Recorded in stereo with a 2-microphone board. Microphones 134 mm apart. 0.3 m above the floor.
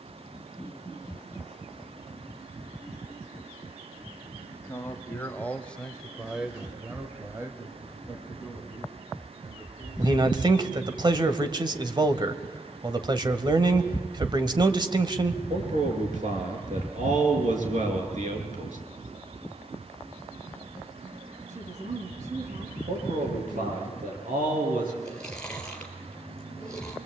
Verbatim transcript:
Now, you're all sanctified and identified with respectability and repute. Do not think that the pleasure of riches is vulgar, while the pleasure of learning, if it brings no distinction. Pokrow replied that all was well at the outpost. Pokrow replied that all was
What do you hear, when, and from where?
4.5 s a man speaking: 20° left (ahead or behind), 2.5 m; by 11.0 s 30° right (ahead or behind), 5.5 m
10.0 s a man speaking: 35° right (ahead or behind), 1.4 m
15.5 s a man speaking: 65° right (ahead or behind), 4.5 m
21.5 s a woman speaking: 65° right (ahead or behind), 3.5 m
22.9 s a man speaking: 80° right, 9.5 m
25.1 s chewing: 5° left (ahead or behind), 4 m